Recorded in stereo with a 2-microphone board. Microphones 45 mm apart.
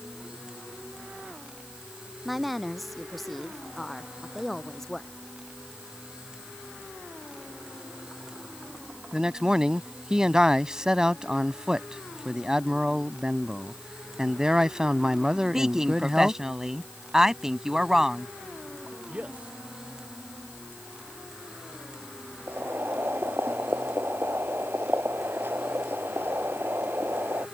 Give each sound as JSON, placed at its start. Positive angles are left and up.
{"t": 2.2, "sound": "a woman speaking", "side_deg": 0}
{"t": 9.1, "sound": "a man speaking", "side_deg": -15}
{"t": 15.5, "sound": "a woman speaking", "side_deg": -10}
{"t": 19.1, "sound": "a man speaking", "side_deg": -30}
{"t": 22.5, "sound": "boiling", "side_deg": -50}